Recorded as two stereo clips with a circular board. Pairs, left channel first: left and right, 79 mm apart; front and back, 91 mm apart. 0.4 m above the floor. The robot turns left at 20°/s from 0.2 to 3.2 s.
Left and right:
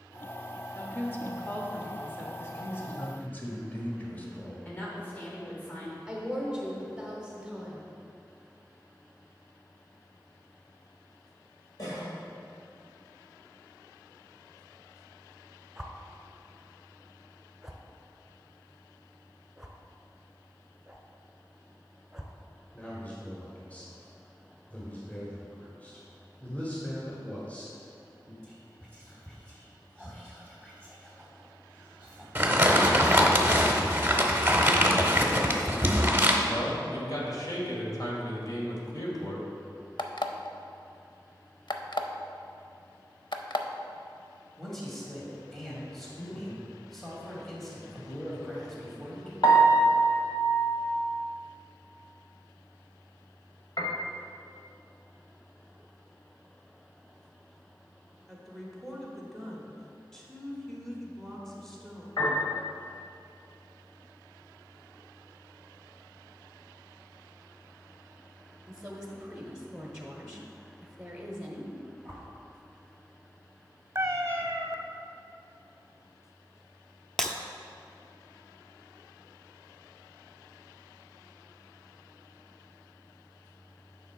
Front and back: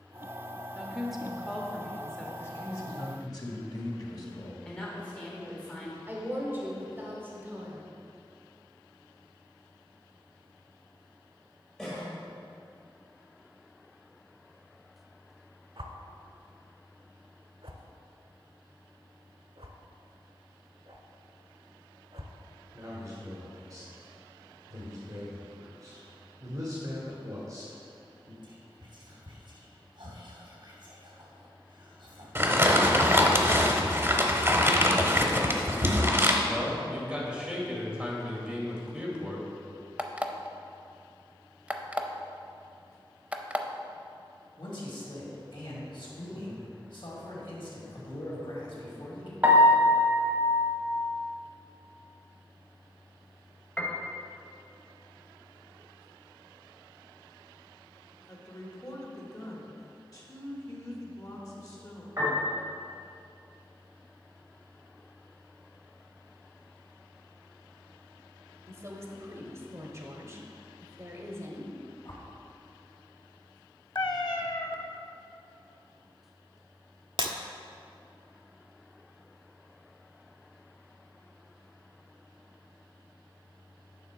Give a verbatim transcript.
How Kunzman called for me and said this case was not considered dangerous at all. And notwithstanding would sign, I warned you a thousand times. Now he's realized that he was dead first. And this man it was. Once he slipped and, swooping, saw for an instant a blur of grass before he could. At the report of the gun, two huge blocks of stone. And so was the priest, Lord George, if there is any.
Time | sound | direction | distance
0.8 | a woman speaking | 105° left | 1.1 m
2.4 | a man speaking | 45° left | 1.5 m
4.7 | a woman speaking | 60° left | 1.3 m
6.1 | a woman speaking | 155° right | 1.1 m
11.8 | a cough | 80° left | 1.9 m
15.8 | a whoosh | 175° right | 0.9 m
22.7 | a man speaking | 155° left | 1.4 m
28.4 | whispering | 170° left | 3 m
32.4 | crumpling | 140° right | 0.9 m
36.5 | a man speaking | 105° left | 1.9 m
40.0 | an alarm clock | 105° left | 0.6 m
44.6 | a man speaking | 5° left | 2 m
49.4 | a piano | 110° left | 1.1 m
53.8 | a piano | 70° left | 1.1 m
58.3 | a woman speaking | 10° left | 1.6 m
62.2 | a piano | 135° left | 2.5 m
68.7 | a woman speaking | 165° right | 1.1 m
72.0 | a whoosh | 25° left | 2.5 m
74.0 | a cat meowing | 35° right | 0.6 m
77.2 | breaking glass | 175° left | 0.6 m